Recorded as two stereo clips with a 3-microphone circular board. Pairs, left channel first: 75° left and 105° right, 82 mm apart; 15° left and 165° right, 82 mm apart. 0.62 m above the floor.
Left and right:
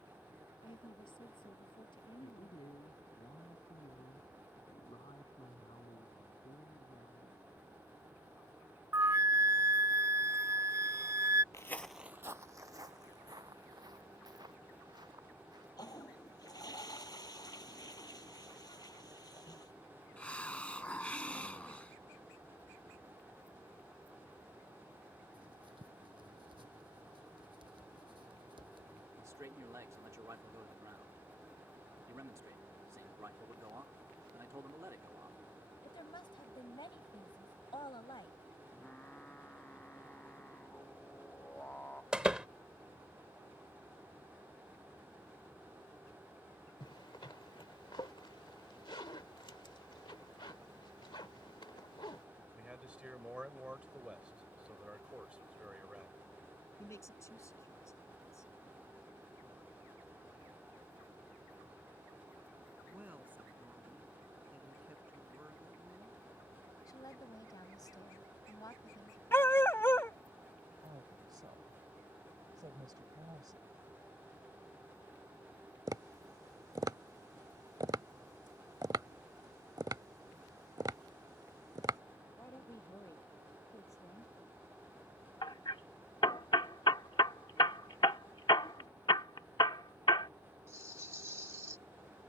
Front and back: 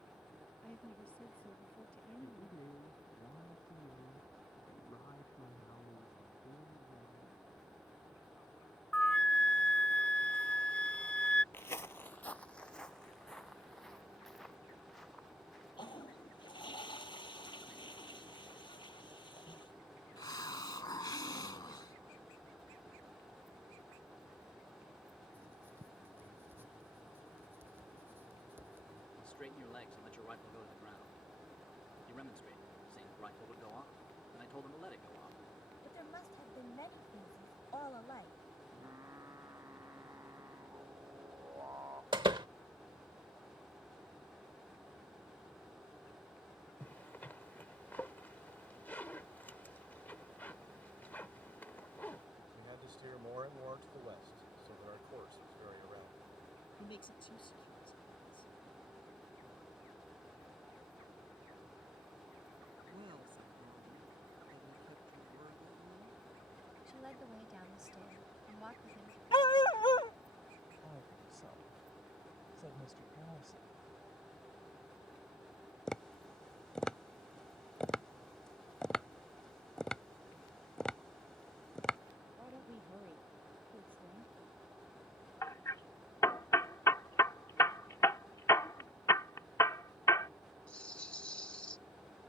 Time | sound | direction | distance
0.6 | a woman speaking | 90° left | ?
2.2 | a man speaking | 65° left | ?
8.9 | a flute | 60° right | ?
11.5 | footsteps | 60° left | ?
15.8 | a toilet flushing | 35° left | ?
20.2 | a hiss | straight ahead | ?
25.3 | writing | 100° right | ?
29.2 | a man speaking | 60° right | ?
35.8 | a woman speaking | 60° left | ?
38.7 | singing | 145° left | ?
42.1 | a door slam | 175° left | ?
46.8 | a zipper | 80° left | ?
52.5 | a man speaking | straight behind | ?
56.8 | a man speaking | 20° left | ?
62.9 | a woman speaking | 175° right | ?
66.9 | a woman speaking | 110° left | ?
69.3 | a dog barking | 15° left | ?
70.8 | a woman speaking | 75° right | ?
75.9 | tapping | 65° right | ?
82.4 | a woman speaking | 130° left | ?
85.4 | hammering | 65° left | ?
90.7 | a rattle | 60° right | ?